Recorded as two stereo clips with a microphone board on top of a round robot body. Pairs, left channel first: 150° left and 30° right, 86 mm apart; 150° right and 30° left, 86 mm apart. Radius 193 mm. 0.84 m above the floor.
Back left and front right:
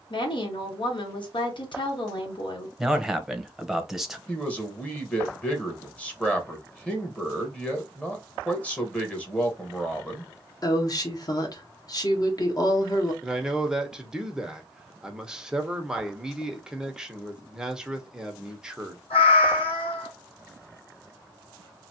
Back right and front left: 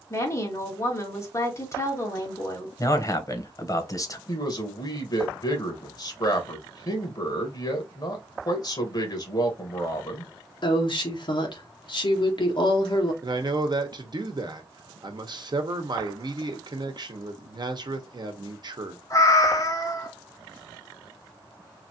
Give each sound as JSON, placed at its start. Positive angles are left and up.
{"t": 0.1, "sound": "a woman speaking", "azimuth_deg": 155, "distance_m": 1.8}
{"t": 2.8, "sound": "a man speaking", "azimuth_deg": -115, "distance_m": 1.1}
{"t": 4.3, "sound": "a man speaking", "azimuth_deg": -135, "distance_m": 1.3}
{"t": 10.6, "sound": "a woman speaking", "azimuth_deg": -170, "distance_m": 1.4}
{"t": 13.2, "sound": "a man speaking", "azimuth_deg": 50, "distance_m": 1.0}
{"t": 19.1, "sound": "a cat meowing", "azimuth_deg": 160, "distance_m": 2.5}